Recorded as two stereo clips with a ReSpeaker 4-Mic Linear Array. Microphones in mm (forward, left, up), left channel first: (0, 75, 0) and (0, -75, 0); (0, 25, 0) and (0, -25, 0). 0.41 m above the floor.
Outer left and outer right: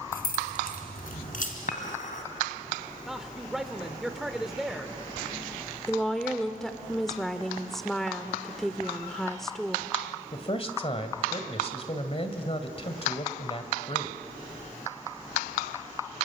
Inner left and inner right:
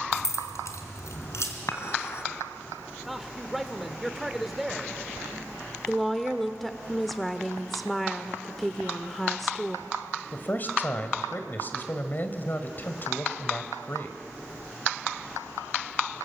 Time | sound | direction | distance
0.1 | keys jangling | 80° left | 2.5 m
1.7 | dishes clattering | 65° left (ahead or behind) | 2.0 m
3.1 | a man speaking | 5° right (ahead or behind) | 1.0 m
5.9 | a woman speaking | centre (ahead or behind) | 0.8 m
10.3 | a man speaking | 40° left (ahead or behind) | 1.7 m